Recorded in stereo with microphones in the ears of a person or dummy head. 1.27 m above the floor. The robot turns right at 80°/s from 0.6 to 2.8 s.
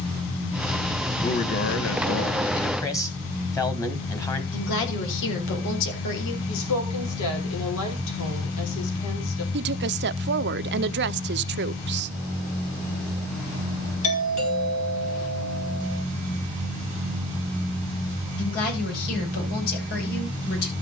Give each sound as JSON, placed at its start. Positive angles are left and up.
{"t": 1.2, "sound": "a man speaking", "azimuth_deg": 35, "distance_m": 1.5}
{"t": 2.8, "sound": "a man speaking", "side_deg": 20, "distance_m": 1.5}
{"t": 4.5, "sound": "a woman speaking", "side_deg": 70, "distance_m": 4.0}
{"t": 6.5, "sound": "a woman speaking", "side_deg": 85, "distance_m": 4.0}
{"t": 9.5, "sound": "a woman speaking", "side_deg": -50, "distance_m": 0.7}
{"t": 14.0, "sound": "a doorbell", "side_deg": 50, "distance_m": 5.5}
{"t": 18.4, "sound": "a woman speaking", "side_deg": 55, "distance_m": 8.5}